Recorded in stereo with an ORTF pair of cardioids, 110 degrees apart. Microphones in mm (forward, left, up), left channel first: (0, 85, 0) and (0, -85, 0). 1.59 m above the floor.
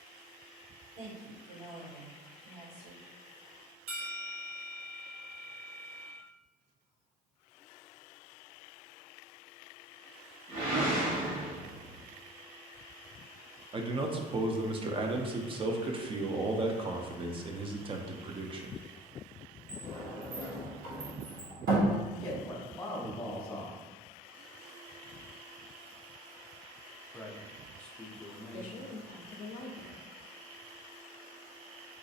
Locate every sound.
1.0 s a woman speaking: 45° right, 1.4 m
3.9 s a bell: 65° right, 1.1 m
10.5 s a whoosh: 65° right, 1.8 m
13.7 s a man speaking: 30° right, 0.6 m
19.7 s a sliding door: 65° right, 1.1 m
22.2 s a man speaking: 10° left, 0.9 m
27.1 s a man speaking: 5° left, 0.6 m
28.5 s a woman speaking: 55° left, 0.5 m